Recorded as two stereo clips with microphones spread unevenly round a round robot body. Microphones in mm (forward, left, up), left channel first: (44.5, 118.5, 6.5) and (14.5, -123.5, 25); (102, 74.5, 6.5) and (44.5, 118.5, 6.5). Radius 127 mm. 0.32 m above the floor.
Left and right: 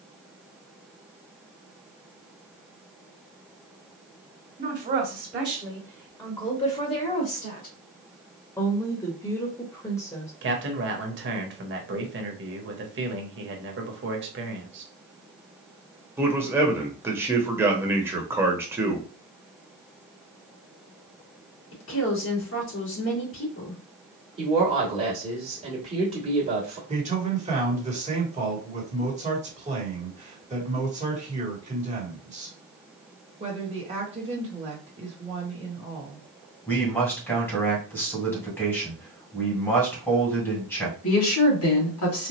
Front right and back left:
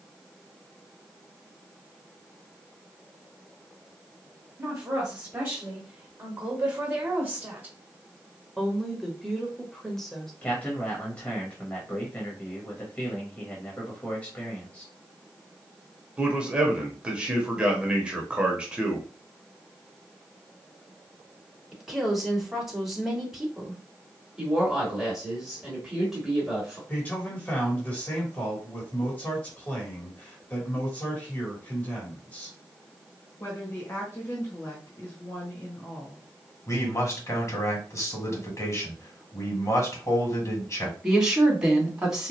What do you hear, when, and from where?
4.6 s a woman speaking: 145° right, 1.9 m; by 7.8 s 85° left, 1.8 m
8.6 s a woman speaking: 40° left, 1.1 m
10.4 s a man speaking: 105° right, 1.0 m
16.2 s a man speaking: 175° right, 0.8 m
21.7 s a woman speaking: 55° left, 2.5 m
24.4 s a woman speaking: 145° right, 1.5 m
26.9 s a man speaking: 75° right, 1.5 m
33.4 s a woman speaking: 45° right, 1.3 m
36.7 s a man speaking: 5° left, 2 m
41.0 s a woman speaking: 60° left, 2.5 m